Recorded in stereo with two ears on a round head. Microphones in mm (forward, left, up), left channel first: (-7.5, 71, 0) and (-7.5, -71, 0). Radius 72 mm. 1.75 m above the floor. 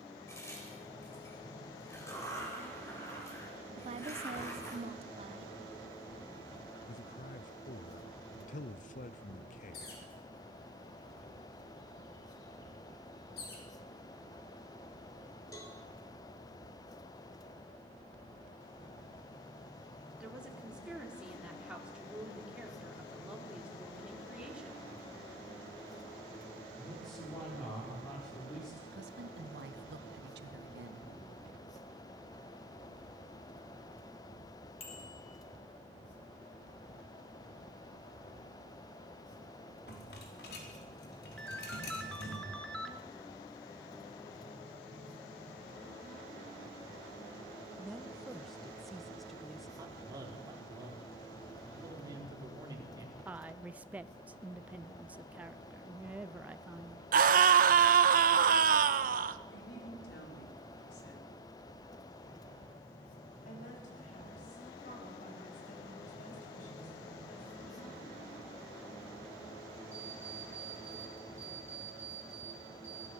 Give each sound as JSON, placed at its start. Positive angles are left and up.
{"t": 0.3, "sound": "a crack", "side_deg": 20, "distance_m": 8.0}
{"t": 3.8, "sound": "a woman speaking", "side_deg": -40, "distance_m": 1.2}
{"t": 6.9, "sound": "a man speaking", "side_deg": 50, "distance_m": 0.6}
{"t": 9.7, "sound": "a bird", "side_deg": 65, "distance_m": 6.0}
{"t": 15.5, "sound": "a cowbell", "side_deg": 20, "distance_m": 4.0}
{"t": 20.2, "sound": "a woman speaking", "side_deg": -5, "distance_m": 4.5}
{"t": 26.8, "sound": "a man speaking", "side_deg": 25, "distance_m": 6.0}
{"t": 28.9, "sound": "a woman speaking", "side_deg": -80, "distance_m": 2.0}
{"t": 34.8, "sound": "a bicycle bell", "side_deg": 35, "distance_m": 4.5}
{"t": 39.9, "sound": "a rattle", "side_deg": 70, "distance_m": 4.5}
{"t": 41.4, "sound": "a ringtone", "side_deg": 5, "distance_m": 2.0}
{"t": 47.8, "sound": "a woman speaking", "side_deg": 0, "distance_m": 1.1}
{"t": 49.8, "sound": "a man speaking", "side_deg": -25, "distance_m": 4.5}
{"t": 53.2, "sound": "a woman speaking", "side_deg": -10, "distance_m": 0.5}
{"t": 57.1, "sound": "a scream", "side_deg": -60, "distance_m": 1.4}
{"t": 59.5, "sound": "a woman speaking", "side_deg": 75, "distance_m": 5.5}
{"t": 63.5, "sound": "a woman speaking", "side_deg": 55, "distance_m": 9.0}
{"t": 69.9, "sound": "an alarm clock", "side_deg": -20, "distance_m": 4.5}